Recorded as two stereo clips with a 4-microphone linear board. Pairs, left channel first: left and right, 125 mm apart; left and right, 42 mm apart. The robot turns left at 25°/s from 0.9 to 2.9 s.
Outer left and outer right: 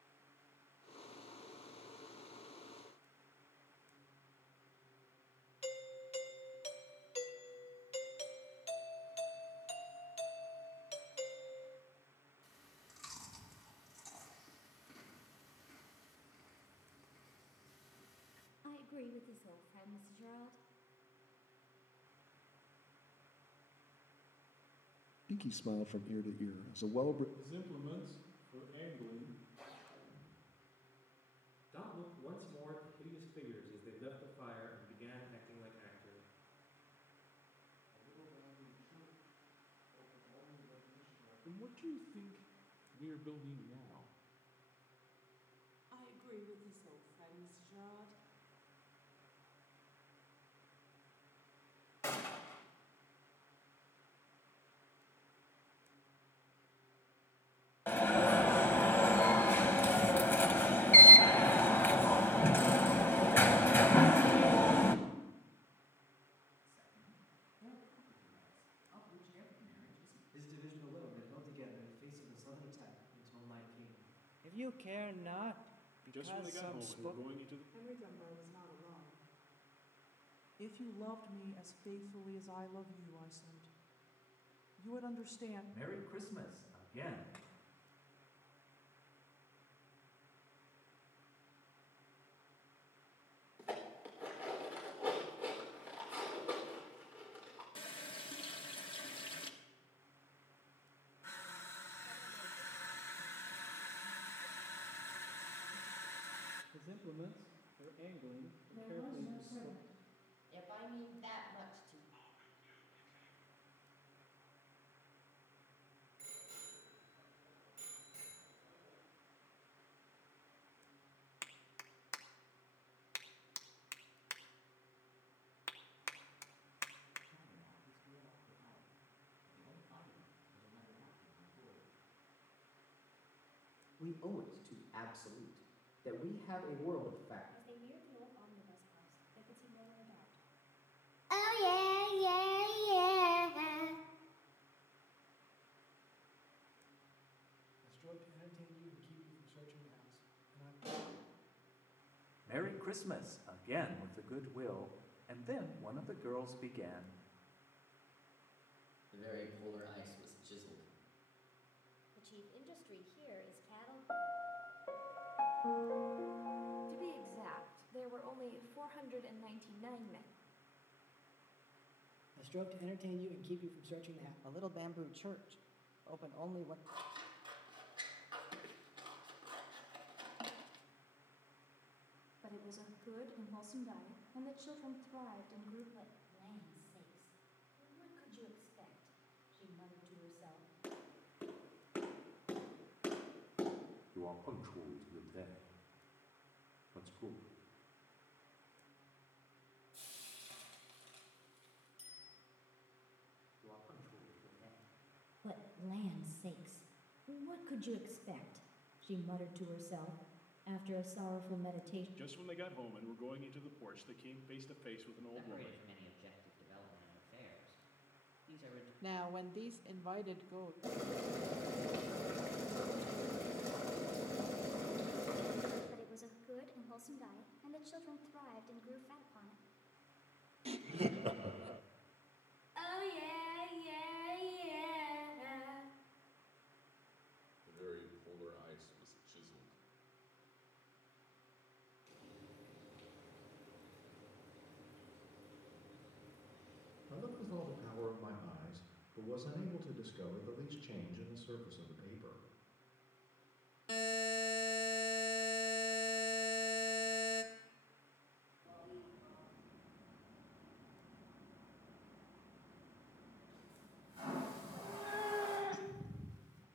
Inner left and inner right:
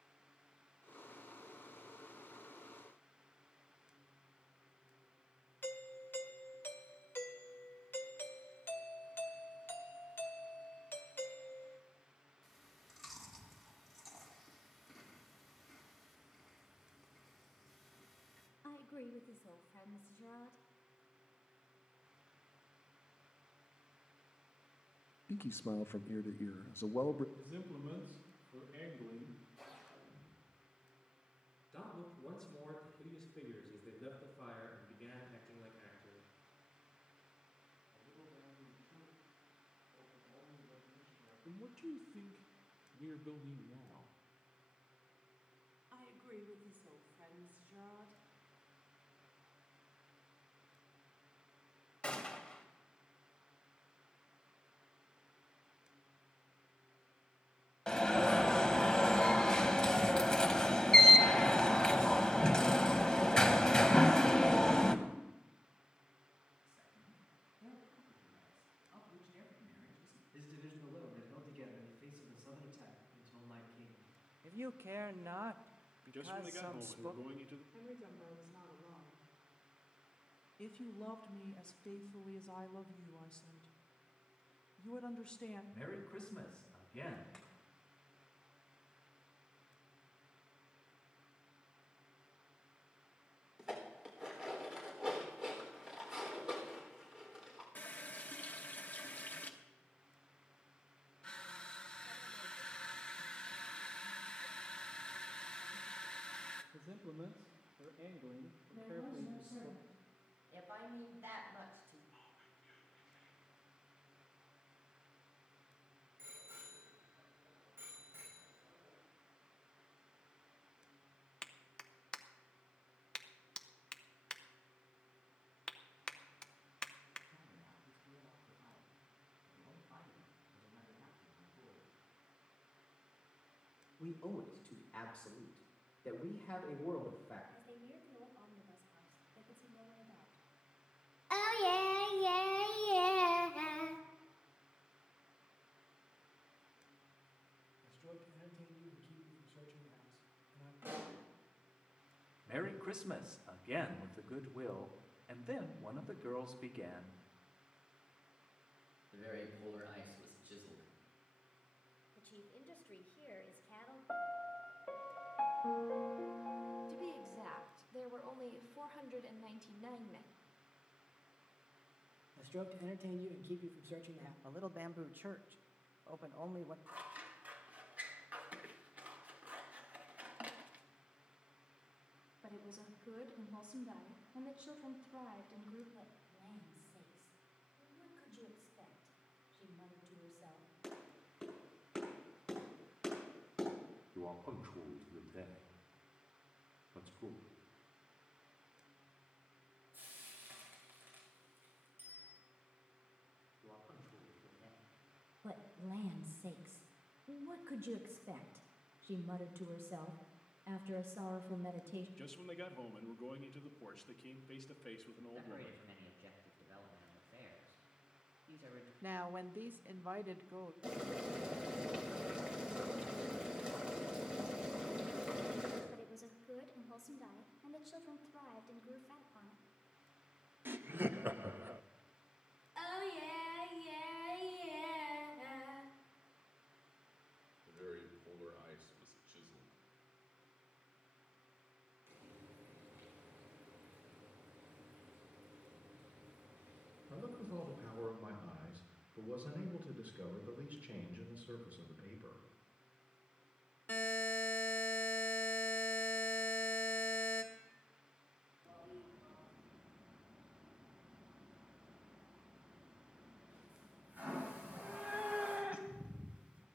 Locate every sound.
5.6 s a doorbell: 55° left (ahead or behind), 1.1 m
12.4 s chewing: centre (ahead or behind), 2.5 m
18.6 s a woman speaking: 85° left, 0.8 m
25.3 s a man speaking: 70° left (ahead or behind), 0.7 m
27.4 s a man speaking: 45° right (ahead or behind), 5 m
29.6 s a whoosh: 5° right (ahead or behind), 6 m
31.7 s a man speaking: 15° left (ahead or behind), 6 m
37.9 s a man speaking: 70° right (ahead or behind), 9.5 m
41.5 s a man speaking: 10° right (ahead or behind), 1.0 m
45.9 s a woman speaking: 45° right (ahead or behind), 2.0 m
52.0 s a gunshot: 20° left (ahead or behind), 1.8 m
57.9 s an alarm: 15° left (ahead or behind), 0.9 m
66.7 s a man speaking: 20° right (ahead or behind), 8 m
70.3 s a man speaking: 30° right (ahead or behind), 6 m
74.4 s a man speaking: 75° right (ahead or behind), 0.6 m
76.1 s a man speaking: 40° right (ahead or behind), 1.3 m
77.7 s a woman speaking: 20° right (ahead or behind), 3.5 m
80.6 s a woman speaking: 25° left (ahead or behind), 1.3 m
85.7 s a man speaking: 15° left (ahead or behind), 2.5 m
87.3 s chopping: 15° left (ahead or behind), 3.5 m
93.6 s dishes clattering: 15° right (ahead or behind), 3.5 m
97.8 s a running tap: 45° left (ahead or behind), 1.1 m
101.2 s crushing: 20° left (ahead or behind), 0.7 m
106.7 s a man speaking: 80° right, 1.1 m
108.7 s a woman speaking: 35° right (ahead or behind), 5.5 m
110.5 s a woman speaking: 70° right (ahead or behind), 5.5 m
112.1 s whispering: 5° right (ahead or behind), 5 m
116.2 s a bicycle bell: 70° right (ahead or behind), 6 m
121.4 s a clap: 20° left (ahead or behind), 0.7 m
127.3 s a man speaking: 60° right (ahead or behind), 9.5 m
134.0 s a man speaking: 35° left (ahead or behind), 1.5 m
137.5 s a woman speaking: 55° right (ahead or behind), 1.8 m
141.3 s singing: 25° left (ahead or behind), 1.2 m
147.8 s a man speaking: centre (ahead or behind), 4 m
150.8 s a pop: 65° right (ahead or behind), 3.5 m
152.5 s a man speaking: 25° right (ahead or behind), 1.4 m
159.1 s a man speaking: 40° right (ahead or behind), 6 m
162.2 s a woman speaking: 40° left (ahead or behind), 1.6 m
164.1 s a piano: 25° left (ahead or behind), 0.6 m
166.9 s a woman speaking: 15° right (ahead or behind), 1.3 m
172.4 s a man speaking: 80° right, 1.5 m
174.4 s a man speaking: 50° right (ahead or behind), 0.7 m
176.9 s scissors: 40° right (ahead or behind), 0.9 m
182.4 s a woman speaking: 30° right (ahead or behind), 2.5 m
185.9 s a woman speaking: 10° right (ahead or behind), 5 m
190.8 s a clap: 15° left (ahead or behind), 5.5 m
194.2 s a man speaking: 35° right (ahead or behind), 1.7 m
199.9 s frying: 55° right (ahead or behind), 6 m
202.0 s a bicycle bell: 55° right (ahead or behind), 6.5 m
203.6 s a man speaking: 20° right (ahead or behind), 6 m
205.4 s a woman speaking: 70° right (ahead or behind), 1.2 m
212.2 s a man speaking: 10° left (ahead or behind), 1.3 m
215.3 s a man speaking: 75° right (ahead or behind), 2 m
219.0 s a woman speaking: 50° right (ahead or behind), 0.7 m
220.8 s boiling: 25° right (ahead or behind), 3 m
225.9 s a woman speaking: centre (ahead or behind), 2.5 m
230.7 s laughter: 55° right (ahead or behind), 0.6 m
232.8 s singing: 10° right (ahead or behind), 2.5 m
237.7 s a man speaking: 40° right (ahead or behind), 2.5 m
242.1 s frying: 70° right (ahead or behind), 9 m
247.1 s a man speaking: 40° right (ahead or behind), 4 m
253.9 s a buzzer: 40° left (ahead or behind), 1.3 m
258.6 s a toilet flushing: 45° right (ahead or behind), 9.5 m
264.6 s a cat meowing: 35° right (ahead or behind), 1.7 m